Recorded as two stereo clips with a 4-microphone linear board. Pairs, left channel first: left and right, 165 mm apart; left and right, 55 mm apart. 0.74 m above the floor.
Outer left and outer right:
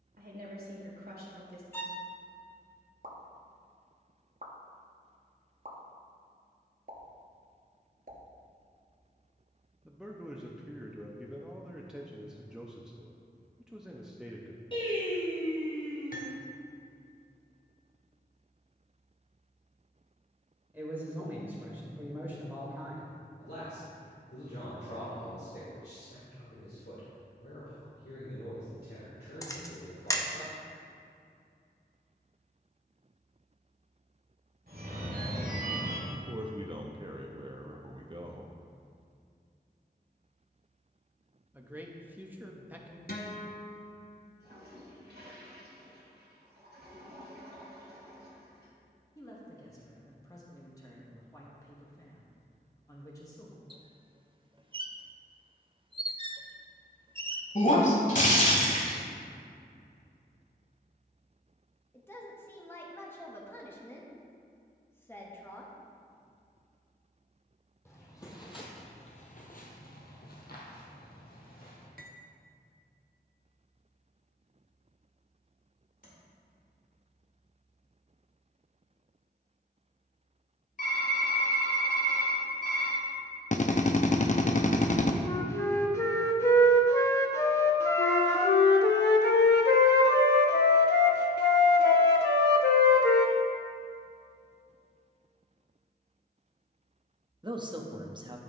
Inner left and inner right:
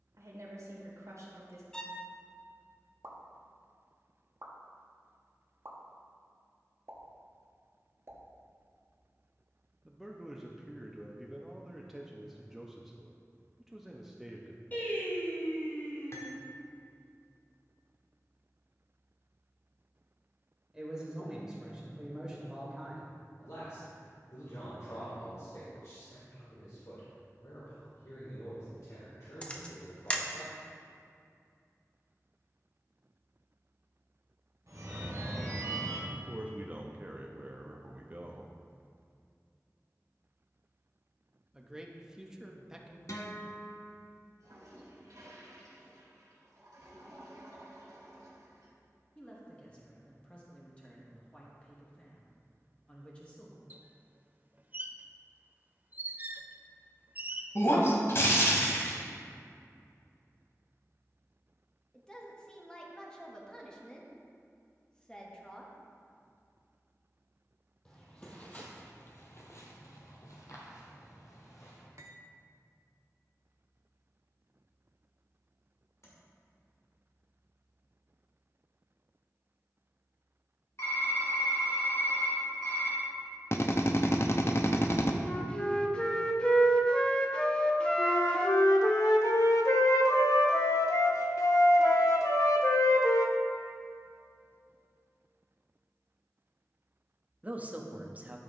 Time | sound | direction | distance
0.2 | a woman speaking | 65° right (ahead or behind) | 2.5 m
1.7 | a violin | 15° left (ahead or behind) | 0.8 m
3.0 | a pop | 55° right (ahead or behind) | 1.1 m
9.8 | a man speaking | 5° right (ahead or behind) | 0.6 m
14.7 | singing | 30° left (ahead or behind) | 2.5 m
16.1 | cutlery clinking | 50° left (ahead or behind) | 1.0 m
20.7 | a man speaking | 10° right (ahead or behind) | 2.5 m
23.4 | a man speaking | 70° left (ahead or behind) | 2 m
29.4 | a camera shutter | 20° left (ahead or behind) | 0.7 m
34.7 | a phone ringing | 60° right (ahead or behind) | 2 m
36.1 | a man speaking | 30° right (ahead or behind) | 0.5 m
41.5 | a man speaking | 10° right (ahead or behind) | 0.7 m
43.1 | a guitar | 65° left (ahead or behind) | 1.2 m
44.4 | a toilet flushing | 80° right | 3 m
49.1 | a man speaking | 20° left (ahead or behind) | 1.1 m
53.7 | a squeak | 30° right (ahead or behind) | 0.5 m
57.5 | breaking glass | 45° left (ahead or behind) | 1.3 m
61.9 | a woman speaking | 15° left (ahead or behind) | 1.0 m
67.8 | footsteps | 15° left (ahead or behind) | 1.8 m
72.0 | cutlery clinking | 60° right (ahead or behind) | 0.8 m
76.0 | tapping | 55° left (ahead or behind) | 2.5 m
80.8 | typing on a keyboard | 55° left (ahead or behind) | 1.9 m
83.5 | a drill | 45° left (ahead or behind) | 0.5 m
85.2 | a flute | 15° left (ahead or behind) | 0.7 m
88.0 | a flute | 80° left | 0.8 m
97.4 | a man speaking | 25° right (ahead or behind) | 0.7 m